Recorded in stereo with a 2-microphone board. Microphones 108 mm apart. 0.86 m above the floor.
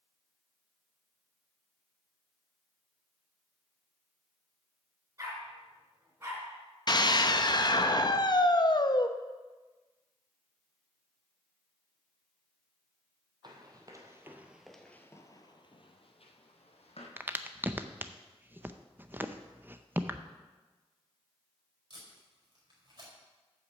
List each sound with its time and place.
5.2 s a dog barking: 30° right (ahead or behind), 4 m; by 6.5 s 20° right (ahead or behind), 3 m
6.9 s a scream: 40° left (ahead or behind), 0.7 m
13.4 s running footsteps: 45° right (ahead or behind), 1.7 m; by 17.1 s 70° left (ahead or behind), 2.5 m
17.2 s a crack: 20° right (ahead or behind), 0.5 m
21.9 s tape being pulled: 45° right (ahead or behind), 4.5 m